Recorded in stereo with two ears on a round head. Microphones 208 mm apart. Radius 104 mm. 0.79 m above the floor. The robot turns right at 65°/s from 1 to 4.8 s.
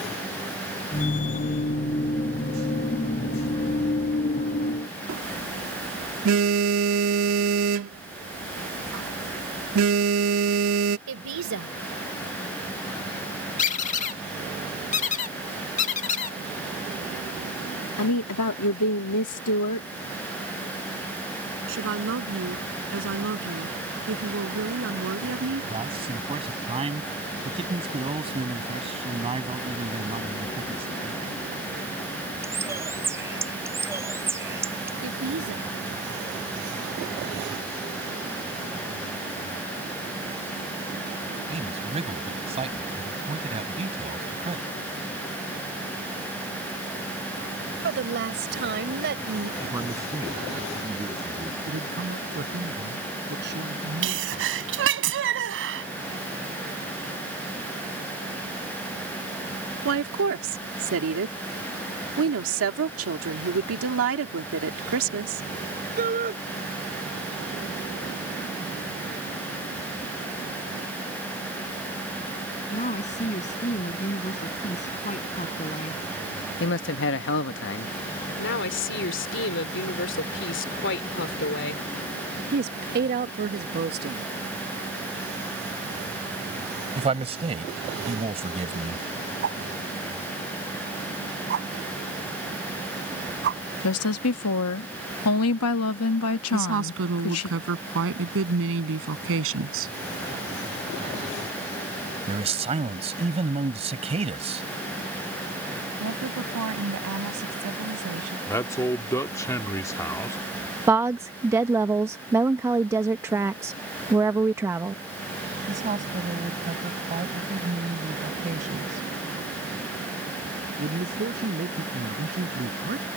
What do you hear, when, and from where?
5.1 s a phone buzzing: 55° right (ahead or behind)
11.1 s a woman speaking: 75° right (ahead or behind)
13.6 s a squeak: 30° left (ahead or behind)
18.0 s a woman speaking: 70° left (ahead or behind)
21.7 s a woman speaking: 55° right (ahead or behind)
25.7 s a man speaking: 25° right (ahead or behind)
32.4 s a bird: 10° right (ahead or behind)
35.0 s a woman speaking: 55° right (ahead or behind)
41.5 s a man speaking: 25° right (ahead or behind)
47.8 s a woman speaking: 45° right (ahead or behind)
49.6 s a man speaking: 15° right (ahead or behind)
51.7 s a man speaking: 45° right (ahead or behind)
54.0 s a sneeze: 55° right (ahead or behind)
59.9 s a woman speaking: 60° right (ahead or behind)
66.0 s a shout: 35° right (ahead or behind)
72.7 s a woman speaking: 30° left (ahead or behind)
76.6 s a man speaking: 50° left (ahead or behind)
78.4 s a woman speaking: 50° left (ahead or behind)
82.5 s a woman speaking: 40° right (ahead or behind)
87.0 s a man speaking: 25° right (ahead or behind)
89.4 s a whoosh: 45° right (ahead or behind)
93.8 s a woman speaking: 65° left (ahead or behind)
96.5 s a woman speaking: 60° right (ahead or behind)
102.3 s a man speaking: 25° right (ahead or behind)
106.0 s a woman speaking: 80° right
108.5 s a man speaking: 10° left (ahead or behind)
110.9 s a woman speaking: 10° right (ahead or behind)
115.7 s a woman speaking: 35° right (ahead or behind)
120.8 s a man speaking: 40° right (ahead or behind)